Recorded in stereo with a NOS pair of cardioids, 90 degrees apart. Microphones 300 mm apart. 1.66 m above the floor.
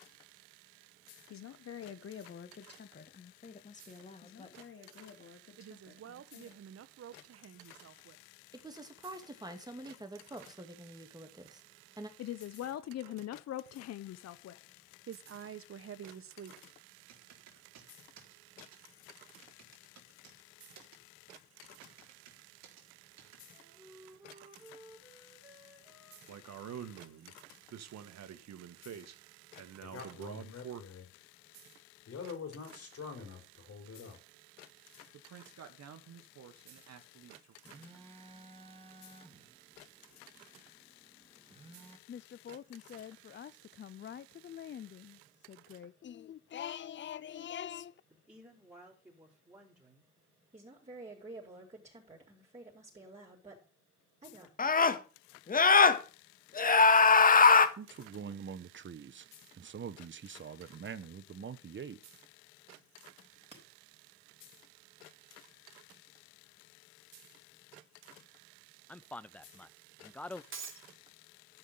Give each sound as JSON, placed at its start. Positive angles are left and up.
{"t": 1.3, "sound": "a woman speaking", "azimuth_deg": 65, "distance_m": 1.3}
{"t": 4.2, "sound": "a woman speaking", "azimuth_deg": 45, "distance_m": 3.5}
{"t": 5.6, "sound": "a woman speaking", "azimuth_deg": -55, "distance_m": 1.1}
{"t": 8.5, "sound": "a woman speaking", "azimuth_deg": -15, "distance_m": 2.5}
{"t": 12.2, "sound": "a woman speaking", "azimuth_deg": 60, "distance_m": 0.8}
{"t": 15.1, "sound": "a woman speaking", "azimuth_deg": -50, "distance_m": 1.0}
{"t": 17.1, "sound": "typing on a keyboard", "azimuth_deg": -60, "distance_m": 3.5}
{"t": 23.5, "sound": "a flute", "azimuth_deg": -5, "distance_m": 4.5}
{"t": 26.3, "sound": "a man speaking", "azimuth_deg": -60, "distance_m": 1.7}
{"t": 29.8, "sound": "a man speaking", "azimuth_deg": 50, "distance_m": 4.0}
{"t": 35.1, "sound": "a man speaking", "azimuth_deg": -60, "distance_m": 1.6}
{"t": 37.6, "sound": "a phone buzzing", "azimuth_deg": -20, "distance_m": 3.0}
{"t": 42.1, "sound": "a woman speaking", "azimuth_deg": 40, "distance_m": 0.6}
{"t": 46.0, "sound": "singing", "azimuth_deg": 40, "distance_m": 0.5}
{"t": 48.1, "sound": "a man speaking", "azimuth_deg": -10, "distance_m": 5.0}
{"t": 50.5, "sound": "a woman speaking", "azimuth_deg": -25, "distance_m": 5.0}
{"t": 54.6, "sound": "a scream", "azimuth_deg": 30, "distance_m": 1.8}
{"t": 57.8, "sound": "a man speaking", "azimuth_deg": -40, "distance_m": 1.1}
{"t": 63.5, "sound": "breaking glass", "azimuth_deg": -20, "distance_m": 5.0}
{"t": 68.9, "sound": "a man speaking", "azimuth_deg": 5, "distance_m": 0.5}
{"t": 70.5, "sound": "breaking glass", "azimuth_deg": -45, "distance_m": 3.0}